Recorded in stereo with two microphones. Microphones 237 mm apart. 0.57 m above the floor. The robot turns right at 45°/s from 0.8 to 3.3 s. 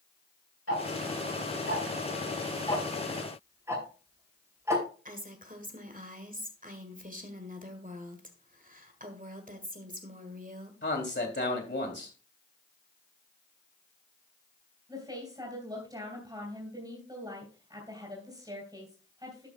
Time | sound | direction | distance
0.7 | ticking | 65° left (ahead or behind) | 3 m
5.0 | a woman speaking | 35° right (ahead or behind) | 1.7 m
10.8 | a man speaking | 50° left (ahead or behind) | 2.5 m
14.9 | a woman speaking | 20° right (ahead or behind) | 2.5 m